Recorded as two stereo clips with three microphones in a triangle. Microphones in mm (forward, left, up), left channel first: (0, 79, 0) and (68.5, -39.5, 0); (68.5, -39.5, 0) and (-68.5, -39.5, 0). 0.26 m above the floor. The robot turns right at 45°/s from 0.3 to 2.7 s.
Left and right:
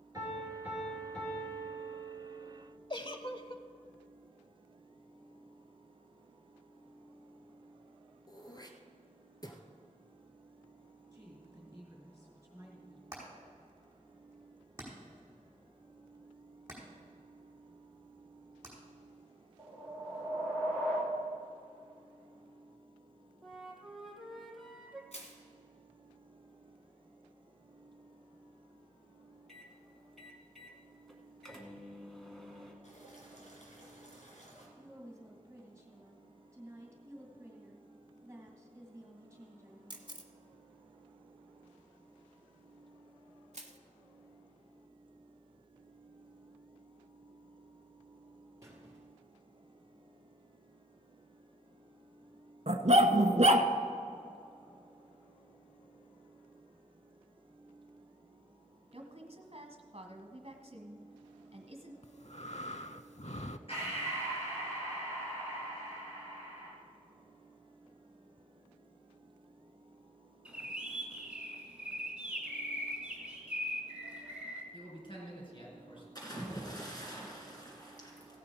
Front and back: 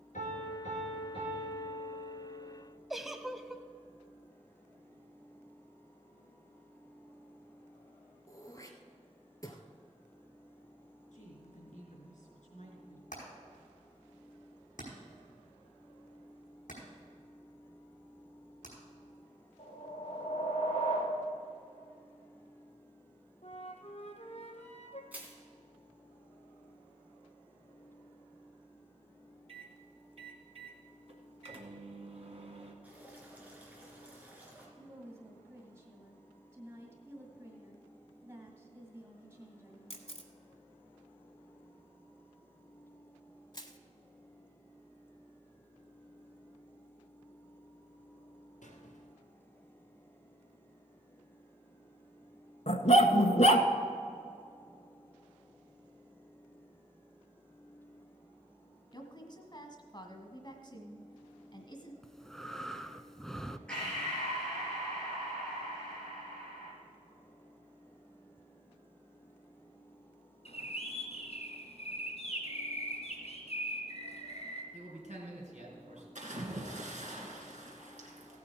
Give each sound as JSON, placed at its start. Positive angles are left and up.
{"t": 0.1, "sound": "a piano", "azimuth_deg": 0, "distance_m": 4.5}
{"t": 2.9, "sound": "a giggle", "azimuth_deg": 90, "distance_m": 0.6}
{"t": 8.3, "sound": "throat clearing", "azimuth_deg": 60, "distance_m": 1.4}
{"t": 11.1, "sound": "a woman speaking", "azimuth_deg": 5, "distance_m": 4.5}
{"t": 13.1, "sound": "hammering", "azimuth_deg": 10, "distance_m": 5.0}
{"t": 19.6, "sound": "a whoosh", "azimuth_deg": 40, "distance_m": 5.0}
{"t": 23.4, "sound": "a flute", "azimuth_deg": 30, "distance_m": 1.4}
{"t": 25.1, "sound": "crushing", "azimuth_deg": 105, "distance_m": 2.5}
{"t": 29.5, "sound": "a microwave", "azimuth_deg": -150, "distance_m": 1.9}
{"t": 32.8, "sound": "dripping", "azimuth_deg": 100, "distance_m": 3.0}
{"t": 34.8, "sound": "a woman speaking", "azimuth_deg": -120, "distance_m": 2.0}
{"t": 39.9, "sound": "a camera shutter", "azimuth_deg": -15, "distance_m": 1.2}
{"t": 43.5, "sound": "crushing", "azimuth_deg": -50, "distance_m": 0.8}
{"t": 48.6, "sound": "a squeak", "azimuth_deg": 5, "distance_m": 2.5}
{"t": 52.7, "sound": "a dog barking", "azimuth_deg": -30, "distance_m": 0.8}
{"t": 58.9, "sound": "a woman speaking", "azimuth_deg": -45, "distance_m": 1.6}
{"t": 62.0, "sound": "breathing", "azimuth_deg": 85, "distance_m": 0.5}
{"t": 63.7, "sound": "breathing", "azimuth_deg": 80, "distance_m": 4.5}
{"t": 70.5, "sound": "a bird", "azimuth_deg": 20, "distance_m": 2.0}
{"t": 74.7, "sound": "a man speaking", "azimuth_deg": 165, "distance_m": 3.5}
{"t": 76.2, "sound": "a splash", "azimuth_deg": 175, "distance_m": 2.5}